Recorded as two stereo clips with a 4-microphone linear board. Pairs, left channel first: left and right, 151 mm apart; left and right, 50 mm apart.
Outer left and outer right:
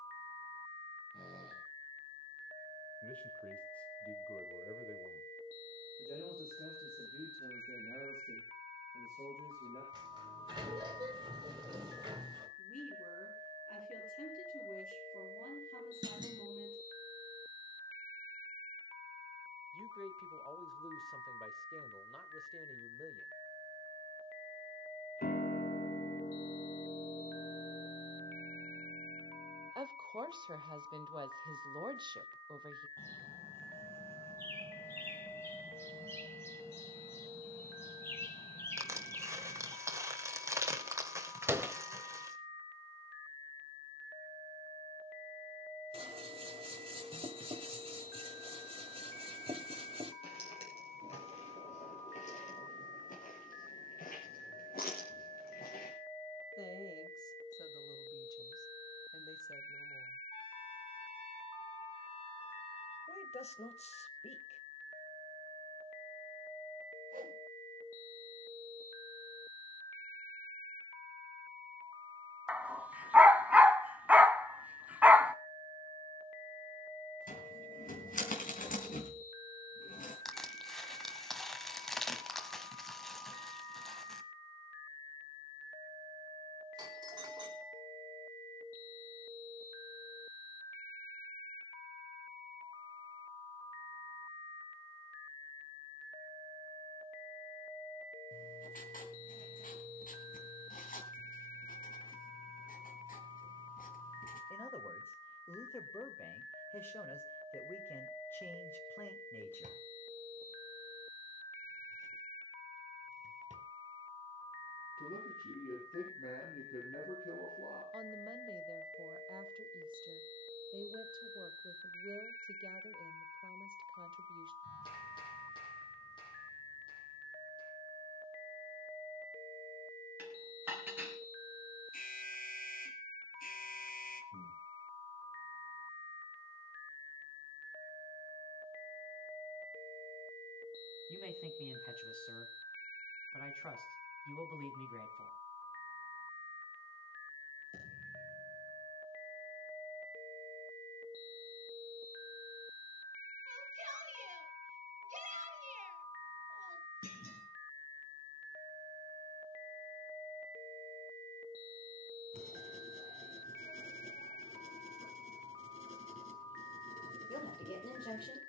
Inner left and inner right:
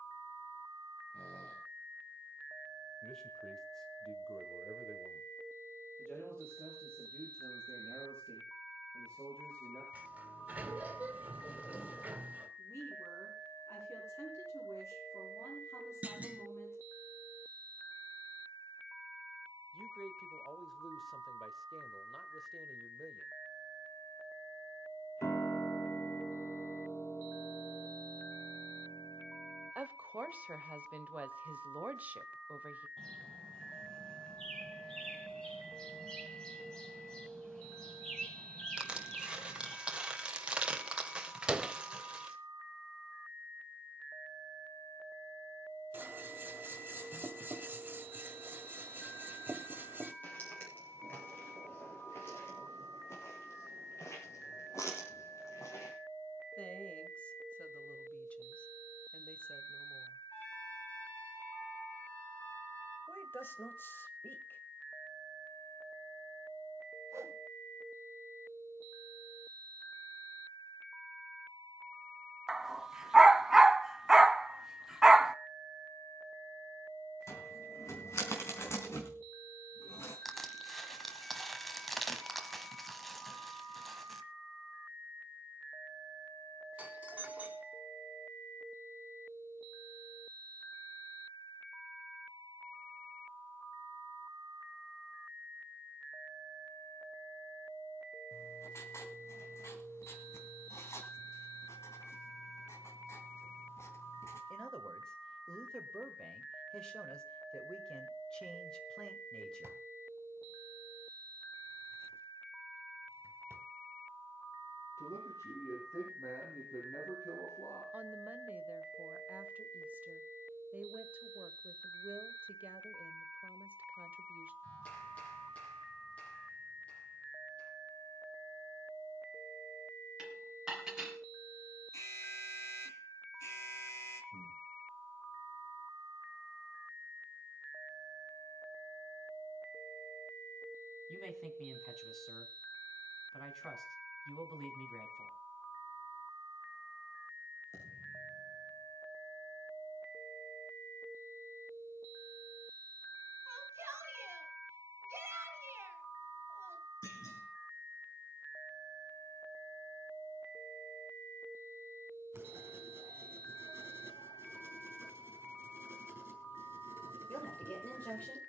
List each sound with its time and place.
1.1 s a squeak: 30° left (ahead or behind), 5.5 m
3.0 s a man speaking: 10° left (ahead or behind), 1.3 m
6.0 s a man speaking: 30° left (ahead or behind), 7 m
9.9 s a sliding door: 30° right (ahead or behind), 2 m
12.6 s a woman speaking: 60° left (ahead or behind), 8.5 m
16.0 s a clunk: 30° right (ahead or behind), 0.8 m
19.7 s a man speaking: 5° left (ahead or behind), 1.1 m
25.2 s a piano: 80° left, 1.0 m
29.8 s a woman speaking: 30° right (ahead or behind), 1.0 m
33.0 s a bird: 15° left (ahead or behind), 2 m
38.8 s crushing: 20° right (ahead or behind), 1.6 m
41.4 s a door slam: 15° right (ahead or behind), 0.9 m
45.9 s scissors: 35° right (ahead or behind), 1.7 m
50.2 s footsteps: 40° left (ahead or behind), 7.5 m; by 56.0 s 85° left, 5 m
56.6 s a woman speaking: 25° left (ahead or behind), 1.6 m
60.3 s a trumpet: 40° left (ahead or behind), 6 m
63.1 s a woman speaking: 45° left (ahead or behind), 1.5 m
67.1 s a whoosh: 65° right (ahead or behind), 0.9 m
72.5 s a dog barking: 10° right (ahead or behind), 0.7 m
77.3 s a cupboard door: 65° left (ahead or behind), 3.5 m
80.2 s crushing: 5° left (ahead or behind), 1.3 m
86.8 s a doorbell: 25° right (ahead or behind), 2 m
98.3 s writing: 65° left (ahead or behind), 2.5 m
104.5 s a man speaking: 15° left (ahead or behind), 1.3 m
109.6 s a drawer: 50° right (ahead or behind), 1.6 m
115.0 s a man speaking: 75° left (ahead or behind), 7 m
117.9 s a woman speaking: 30° right (ahead or behind), 1.4 m
124.6 s a clap: 30° left (ahead or behind), 6.5 m
130.2 s dishes clattering: 10° right (ahead or behind), 4 m
131.9 s an alarm: 70° left (ahead or behind), 2 m
134.3 s breathing: 45° left (ahead or behind), 6.5 m
141.1 s a man speaking: 5° left (ahead or behind), 3 m
147.7 s a thud: 65° left (ahead or behind), 9 m
153.5 s a shout: 50° right (ahead or behind), 3 m
157.0 s a clunk: 80° left, 4 m
162.3 s writing: 50° right (ahead or behind), 4 m
167.3 s a woman speaking: 35° left (ahead or behind), 8.5 m